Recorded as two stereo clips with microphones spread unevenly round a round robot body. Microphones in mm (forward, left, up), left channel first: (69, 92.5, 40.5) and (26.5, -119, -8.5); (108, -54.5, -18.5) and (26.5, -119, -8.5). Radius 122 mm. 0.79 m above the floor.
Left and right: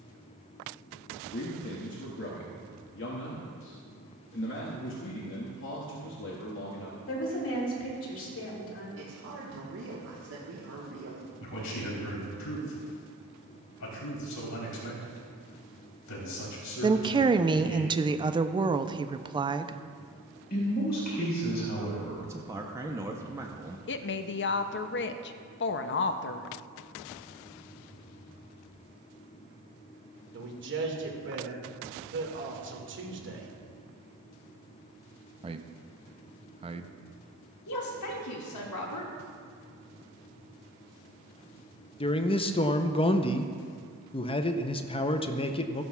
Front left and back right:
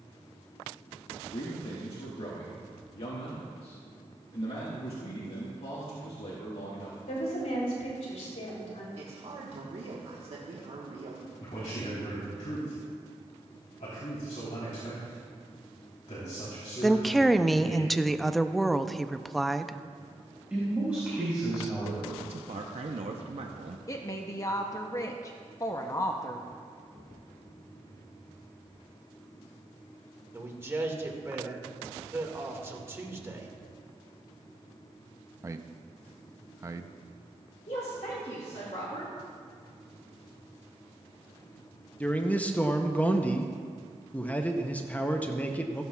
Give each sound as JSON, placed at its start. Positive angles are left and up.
{"t": 1.3, "sound": "a man speaking", "azimuth_deg": 45, "distance_m": 1.5}
{"t": 7.1, "sound": "a woman speaking", "azimuth_deg": 55, "distance_m": 3.0}
{"t": 9.0, "sound": "a man speaking", "azimuth_deg": -120, "distance_m": 1.4}
{"t": 11.4, "sound": "a man speaking", "azimuth_deg": 90, "distance_m": 4.0}
{"t": 16.8, "sound": "a woman speaking", "azimuth_deg": -45, "distance_m": 0.6}
{"t": 20.5, "sound": "a man speaking", "azimuth_deg": 135, "distance_m": 4.0}
{"t": 22.2, "sound": "a man speaking", "azimuth_deg": -165, "distance_m": 0.7}
{"t": 23.9, "sound": "a woman speaking", "azimuth_deg": 70, "distance_m": 0.6}
{"t": 30.3, "sound": "a man speaking", "azimuth_deg": -75, "distance_m": 2.0}
{"t": 35.4, "sound": "a man speaking", "azimuth_deg": -90, "distance_m": 0.6}
{"t": 37.7, "sound": "a woman speaking", "azimuth_deg": 90, "distance_m": 2.0}
{"t": 42.0, "sound": "a man speaking", "azimuth_deg": 20, "distance_m": 0.6}